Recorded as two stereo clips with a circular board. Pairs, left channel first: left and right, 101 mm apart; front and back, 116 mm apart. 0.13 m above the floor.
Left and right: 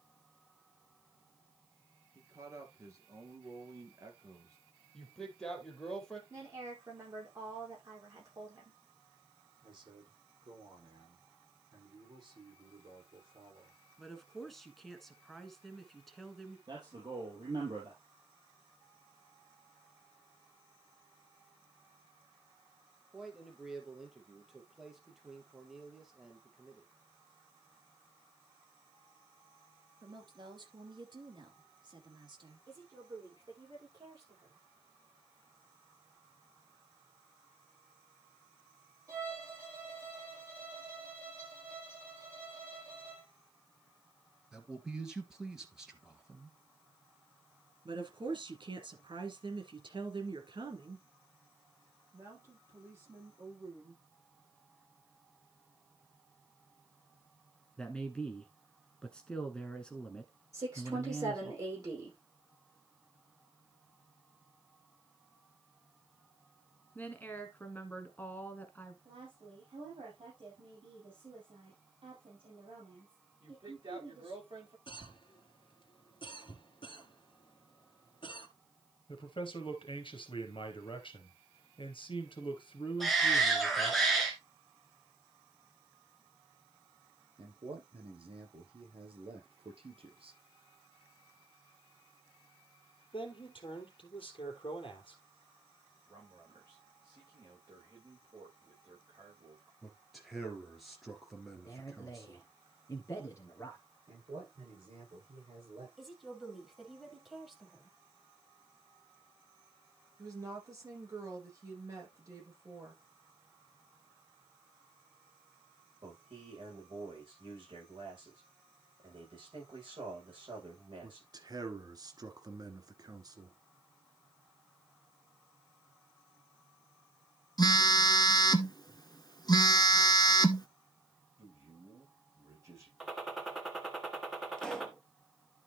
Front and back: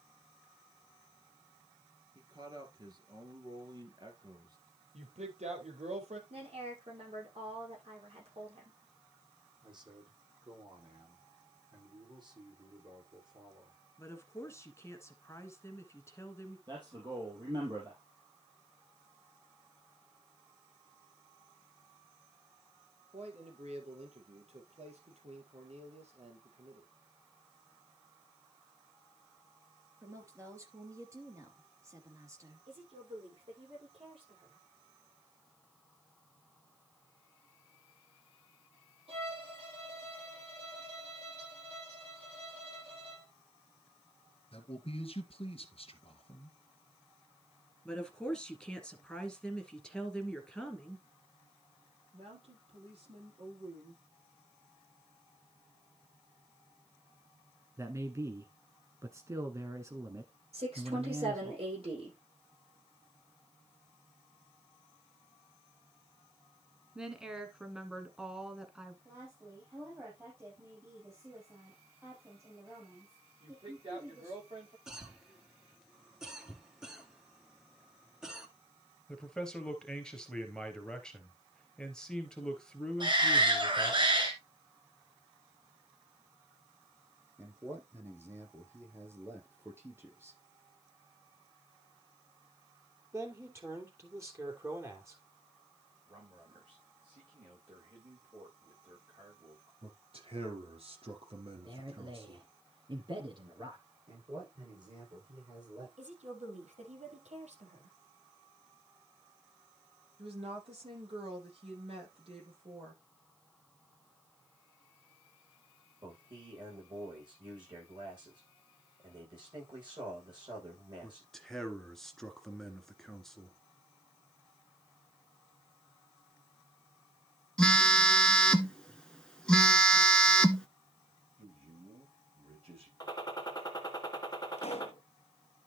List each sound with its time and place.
2.1 s a man speaking: 140° right, 2.5 m
4.9 s a woman speaking: 175° left, 3.5 m
6.3 s a woman speaking: 150° right, 6 m
9.6 s a man speaking: 130° right, 6.5 m
14.0 s a woman speaking: 5° left, 1.5 m
16.7 s a man speaking: 130° right, 3 m
23.1 s a man speaking: 175° right, 3 m
30.0 s a woman speaking: 120° right, 2.5 m
32.7 s a woman speaking: 140° right, 9.5 m
39.1 s a violin: 150° right, 5.5 m
44.5 s a man speaking: 5° right, 1.9 m
47.9 s a woman speaking: 85° right, 2.5 m
52.1 s a woman speaking: 150° right, 5 m
57.8 s a man speaking: 160° left, 1.1 m
60.5 s a woman speaking: 145° right, 7 m
67.0 s a woman speaking: 105° left, 1.5 m
69.0 s a woman speaking: 115° right, 4.5 m
73.4 s a woman speaking: 135° right, 9 m
74.9 s a cough: 95° left, 2 m
79.1 s a man speaking: 80° left, 2.5 m
83.0 s a shout: straight behind, 2 m
87.4 s a man speaking: 115° right, 5.5 m
93.1 s a man speaking: 115° left, 3 m
96.1 s a man speaking: 135° right, 8.5 m
99.8 s a man speaking: straight behind, 2 m
101.7 s a man speaking: 140° left, 2 m
104.1 s a man speaking: 130° right, 7 m
106.0 s a woman speaking: 175° right, 3.5 m
110.2 s a woman speaking: 145° right, 5.5 m
116.0 s a man speaking: 130° right, 9 m
121.0 s a man speaking: 85° right, 1.7 m
127.6 s a phone buzzing: 80° left, 0.8 m
131.4 s a man speaking: 145° right, 7 m
133.0 s a gunshot: straight ahead, 1.8 m
134.6 s a pop: 5° left, 1.2 m